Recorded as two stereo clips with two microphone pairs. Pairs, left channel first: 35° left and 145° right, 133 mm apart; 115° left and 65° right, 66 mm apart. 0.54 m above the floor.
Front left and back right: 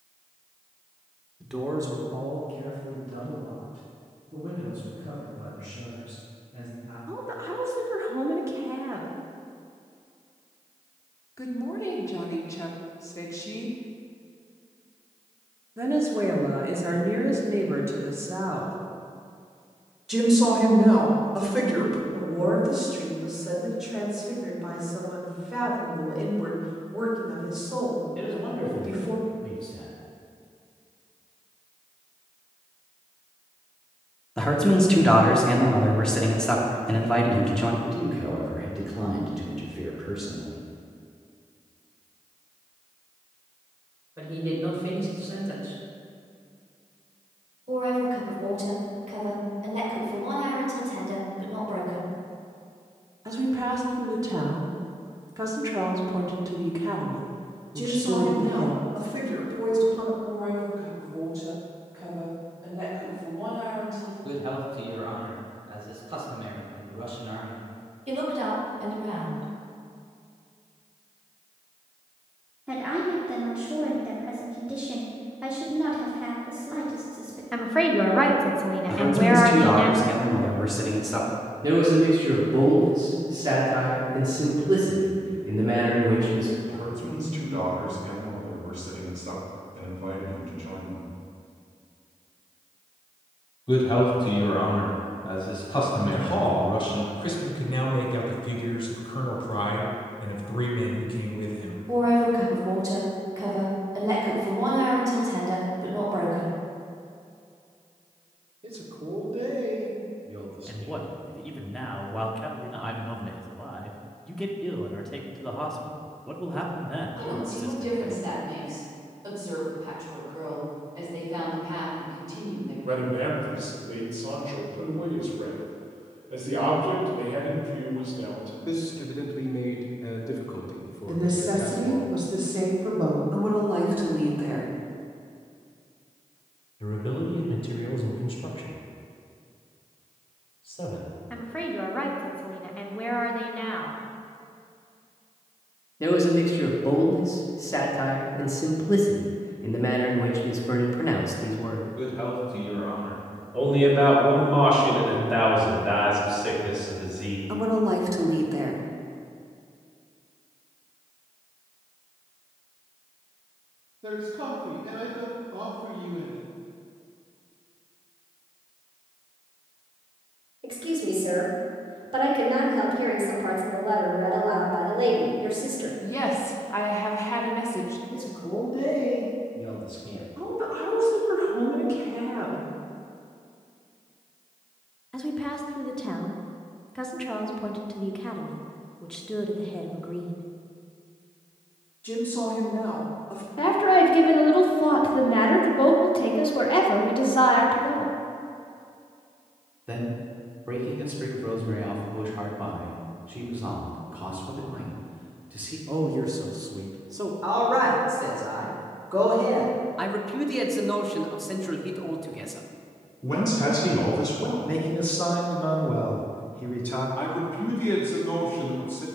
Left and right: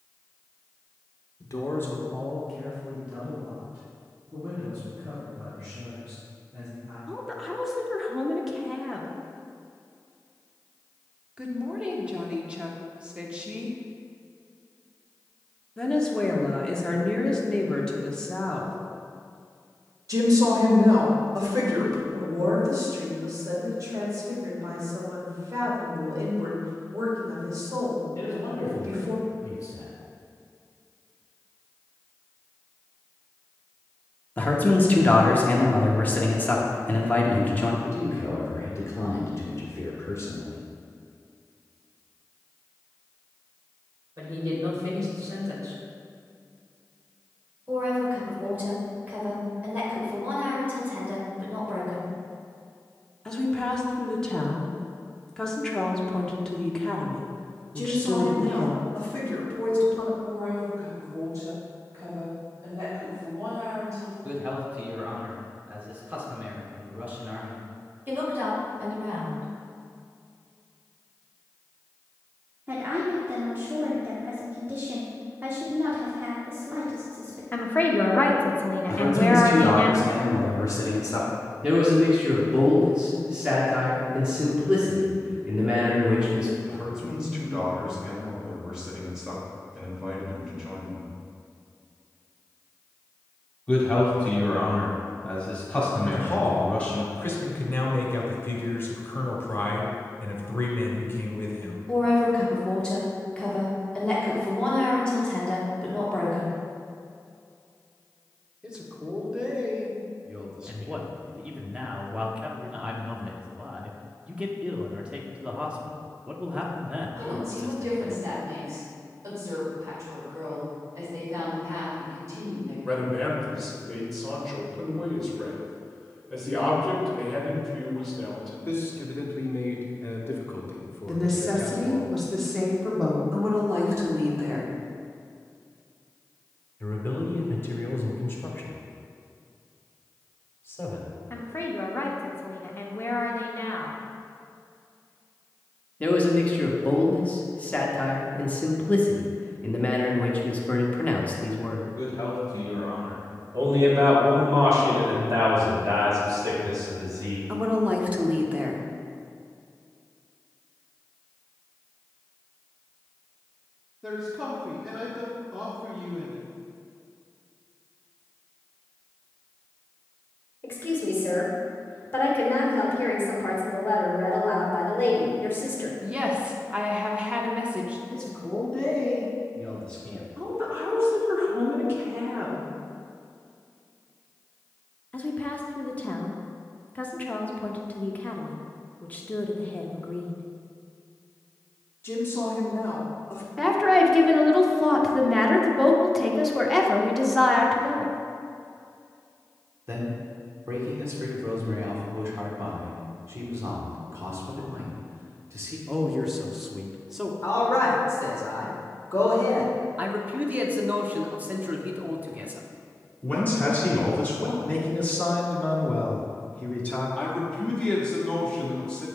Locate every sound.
1.4 s a man speaking: 120° left, 1.1 m; by 7.0 s 120° right, 6.5 m
7.1 s a woman speaking: 140° right, 0.7 m
11.4 s a woman speaking: 10° right, 0.8 m
15.8 s a woman speaking: straight behind, 0.8 m
20.1 s a woman speaking: 60° right, 1.5 m
22.1 s a woman speaking: 60° right, 1.7 m
28.1 s a man speaking: 115° left, 1.9 m
34.4 s a man speaking: 110° left, 0.8 m
37.8 s a man speaking: 125° left, 1.6 m
44.2 s a woman speaking: 80° right, 2.5 m
47.7 s a woman speaking: 125° right, 2 m
53.2 s a woman speaking: 175° right, 0.9 m
57.8 s a woman speaking: 175° left, 1.6 m
60.2 s a woman speaking: 85° right, 2.5 m
64.2 s a man speaking: 120° right, 1.5 m
68.1 s a woman speaking: 120° right, 2 m
72.7 s a woman speaking: 70° right, 0.8 m
77.5 s a woman speaking: 115° left, 0.7 m
78.9 s a man speaking: 125° left, 1.4 m
81.6 s a man speaking: 125° right, 1.2 m
86.7 s a man speaking: 145° right, 2 m
93.7 s a man speaking: 55° left, 1.4 m
96.0 s a man speaking: 70° left, 1.0 m
101.9 s a woman speaking: straight behind, 1.2 m
108.6 s a man speaking: 135° right, 1.2 m
110.7 s a man speaking: 45° right, 0.8 m
117.2 s a woman speaking: 90° right, 2.5 m
122.8 s a man speaking: 160° right, 2.0 m
128.7 s a man speaking: 85° left, 0.9 m
131.1 s a woman speaking: 160° right, 1.0 m
133.3 s a woman speaking: 75° right, 1.7 m
136.8 s a man speaking: 70° left, 1.0 m
141.3 s a woman speaking: 105° left, 0.8 m
146.0 s a man speaking: 70° left, 0.8 m
151.9 s a man speaking: 100° left, 1.5 m
153.5 s a man speaking: 65° right, 2 m
157.5 s a woman speaking: 105° right, 0.7 m
164.0 s a man speaking: 145° right, 0.8 m
170.6 s a woman speaking: 170° left, 1.5 m
176.0 s a woman speaking: 15° right, 0.8 m
178.1 s a man speaking: 45° left, 1.5 m
180.4 s a woman speaking: 90° right, 1.6 m
185.1 s a woman speaking: 110° left, 0.6 m
192.0 s a woman speaking: 100° left, 1.1 m
193.6 s a woman speaking: 25° left, 0.8 m
199.9 s a man speaking: 75° right, 1.3 m
205.9 s a man speaking: 140° right, 0.8 m
207.4 s a man speaking: 150° left, 1.3 m
210.0 s a man speaking: 55° right, 0.6 m
213.2 s a man speaking: 70° left, 1.2 m
214.7 s a man speaking: 90° left, 0.8 m
217.2 s a man speaking: 65° left, 1.1 m